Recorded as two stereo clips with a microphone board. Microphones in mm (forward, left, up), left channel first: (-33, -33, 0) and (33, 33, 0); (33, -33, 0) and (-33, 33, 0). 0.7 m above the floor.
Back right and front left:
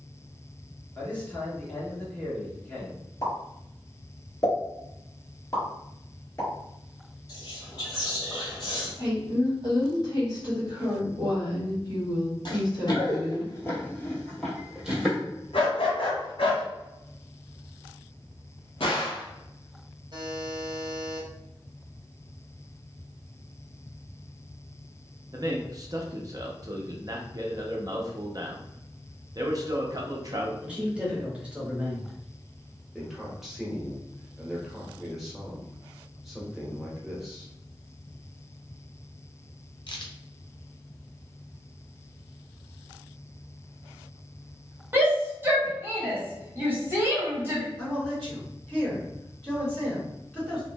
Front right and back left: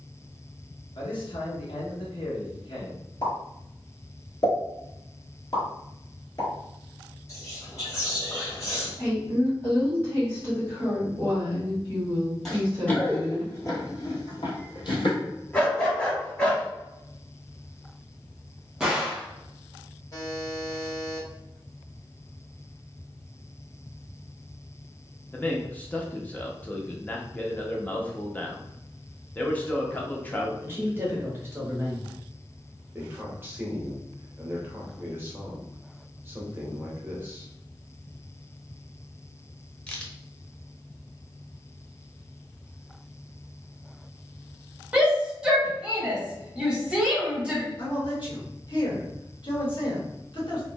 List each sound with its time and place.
0.9 s a man speaking: 60° right, 1.2 m
3.2 s a pop: 80° right, 1.2 m
7.3 s whispering: 95° right, 1.6 m
9.0 s a woman speaking: 110° right, 1.7 m
12.4 s running footsteps: 130° right, 1.1 m; by 15.2 s 35° right, 1.3 m
15.5 s a dog barking: 120° right, 1.2 m
18.8 s a gunshot: 140° right, 0.8 m
20.1 s a buzzer: 5° left, 1.1 m
25.3 s a man speaking: 20° left, 0.6 m
30.6 s a man speaking: 110° left, 0.9 m
33.0 s a man speaking: 130° left, 0.9 m
39.9 s a crack: 120° right, 0.6 m
44.9 s a shout: 70° left, 1.1 m
47.8 s a man speaking: 60° right, 1.9 m